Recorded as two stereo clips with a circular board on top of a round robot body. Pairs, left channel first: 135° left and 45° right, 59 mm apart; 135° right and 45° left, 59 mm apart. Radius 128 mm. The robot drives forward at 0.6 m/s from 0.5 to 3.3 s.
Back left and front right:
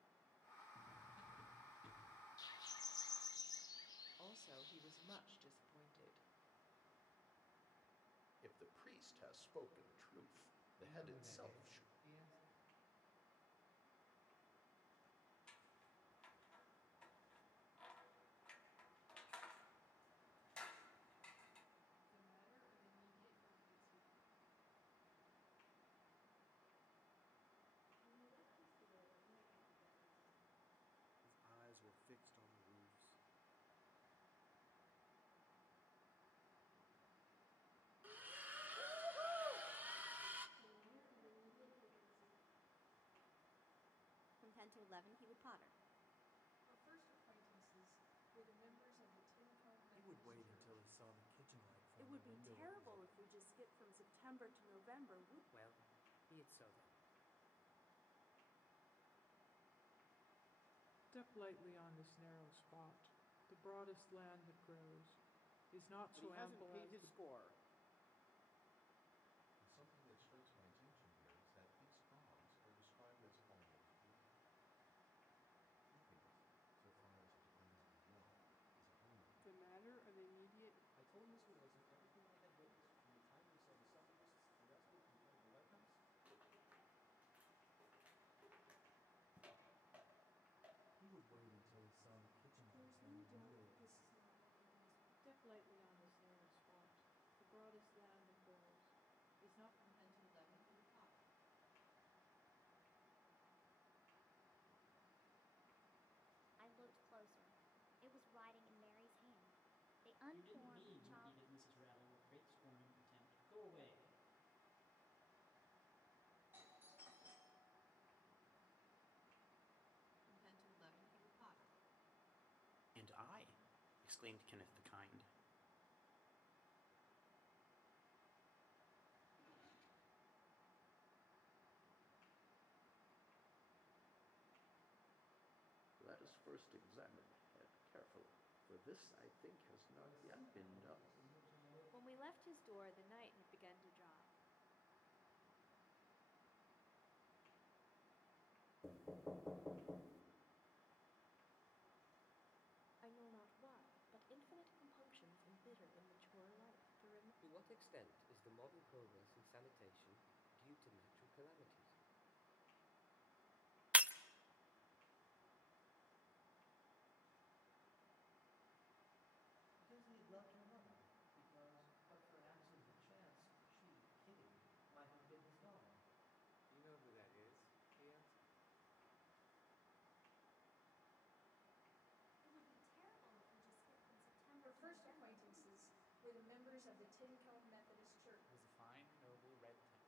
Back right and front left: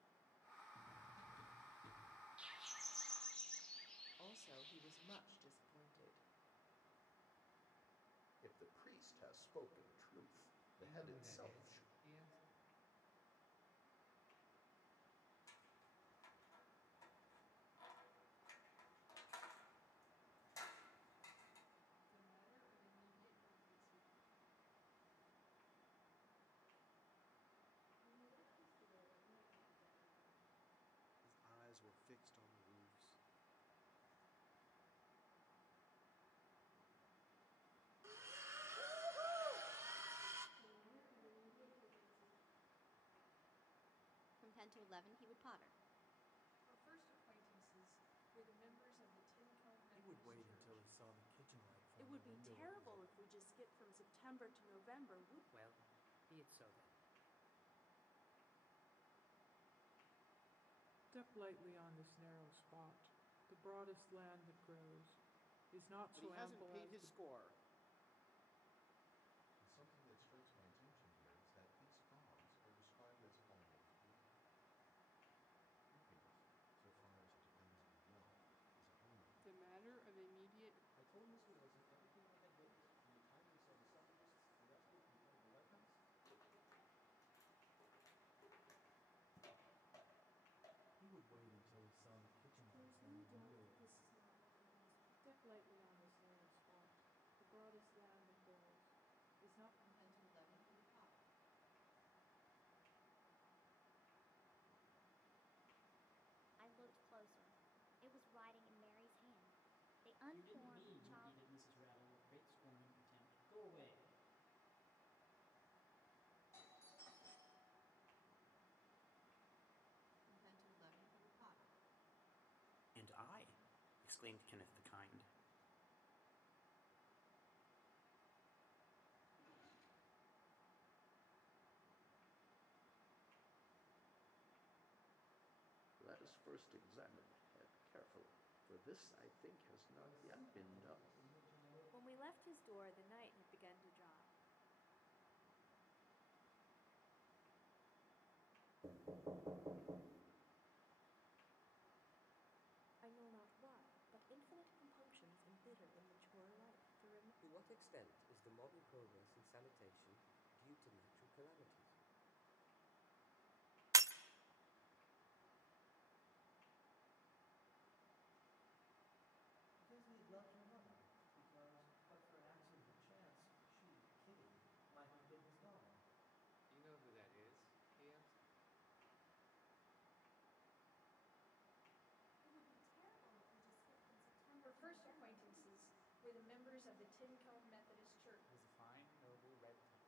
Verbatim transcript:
Also, he was much disappointed. If the priest has spoken truth, the head itself should. Yes. His eyes were fixed on the roofs. From ten to eleven, he would potter. Our first acquaintances were the members of the Tin Tone. He would wait until he saw the kitchen light from the window. It would be terrible if we just skipped from September to November, would we? Well, be it so then. Step lightly on this narrow spot. The broadest land that grows is not so ample. He hasn't paid his score. And something that strikes my attention here is that these frogs are described as almost black. So far as it depends on the law, is a home. The matter of immediate. I told Mister Wilson everything I had witnessed from the time we saw the suffragists and that's what we call the lighthouse. He would wait until he saw the kitchen lights from the window. Step lightly on this narrow spot. The broadest land that grows is not from ten to eleven to the top. I looked closer. It was writing in Mary's hand. The unformed you didn't mean, child. Repeated Missus Rattle with great scorn and contempt. Go away. And I, exclaimed Kenneth the Kind. Let us first examine the head carefully, for this, I think, has not yet been done. When we left his door, the night had begun to drop. I know not why, but infinite compunctions embitter the mature life. To what extent is the modern progress in sanitation due to natural calamities? Because we loved her mother, because but for an accident of chance, she, Kitty, might have been his daughter. You know who that is? He asked. Our first acquaintances were the members of the Tin Cone Methodist Church. With a fine, noble red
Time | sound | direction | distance
0.8 | cutlery clinking | 105° right | 6.5 m
2.4 | a bird | 115° left | 0.5 m
4.2 | a woman speaking | 150° right | 1.9 m
8.4 | a man speaking | 130° right | 1.9 m
10.8 | a man speaking | 35° right | 6.5 m
15.5 | scissors | 150° right | 2.5 m
22.1 | a woman speaking | 160° right | 4 m
28.0 | a woman speaking | 130° right | 8.5 m
31.2 | a man speaking | 25° right | 1.2 m
38.0 | a splash | 15° left | 2 m
40.6 | a woman speaking | 90° right | 9 m
44.4 | a woman speaking | 20° right | 1.2 m
46.7 | a woman speaking | 35° right | 4.5 m
50.0 | a man speaking | straight ahead | 2 m
52.0 | a woman speaking | 65° right | 1.7 m
55.5 | a man speaking | 100° left | 1.4 m
61.1 | a woman speaking | 85° left | 1.2 m
66.2 | a man speaking | 140° left | 1.2 m
69.6 | a man speaking | 100° right | 4 m
75.9 | a man speaking | 45° right | 7 m
79.4 | a woman speaking | 120° left | 1.0 m
81.0 | a man speaking | 140° right | 3.5 m
86.2 | a rattle | 110° right | 3.5 m
91.0 | a man speaking | 20° right | 2.5 m
92.7 | a woman speaking | 10° right | 4.5 m
95.2 | a woman speaking | 25° left | 1.7 m
99.8 | a woman speaking | 110° right | 9.5 m
106.6 | a woman speaking | 5° left | 1.0 m
110.3 | a man speaking | 145° right | 6 m
116.5 | a doorbell | 95° right | 6.5 m
120.3 | a woman speaking | 30° left | 4.5 m
123.0 | a man speaking | 105° right | 1.4 m
129.3 | a drawer | 150° right | 6.5 m
136.0 | a man speaking | 10° right | 1.6 m
140.0 | a man speaking | 140° right | 9.5 m
141.9 | a woman speaking | 170° right | 1.2 m
148.8 | knocking | 50° left | 1.5 m
153.0 | a woman speaking | 75° left | 1.9 m
157.4 | a man speaking | 165° right | 1.4 m
163.9 | breaking glass | 25° left | 0.6 m
169.8 | a man speaking | 115° right | 9.5 m
176.7 | a man speaking | 125° left | 1.9 m
182.4 | a woman speaking | 130° right | 3.5 m
184.6 | a woman speaking | 65° right | 3 m
188.5 | a man speaking | 135° right | 2 m